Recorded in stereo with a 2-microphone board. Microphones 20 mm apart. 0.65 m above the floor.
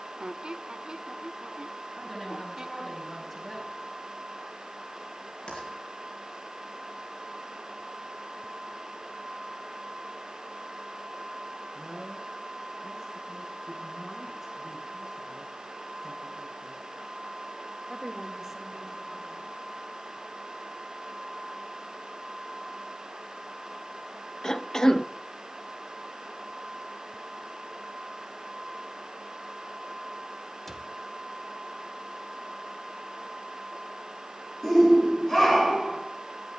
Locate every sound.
0.2 s a squeak: 60° right (ahead or behind), 0.8 m
2.0 s a woman speaking: 20° left (ahead or behind), 10 m
5.5 s writing: 80° left, 6 m
11.8 s a man speaking: 5° right (ahead or behind), 6.5 m
17.9 s a woman speaking: 5° left (ahead or behind), 3 m
24.4 s a cough: 30° left (ahead or behind), 0.6 m
30.7 s a cupboard door: 5° left (ahead or behind), 1.6 m
34.6 s a shout: 30° left (ahead or behind), 8 m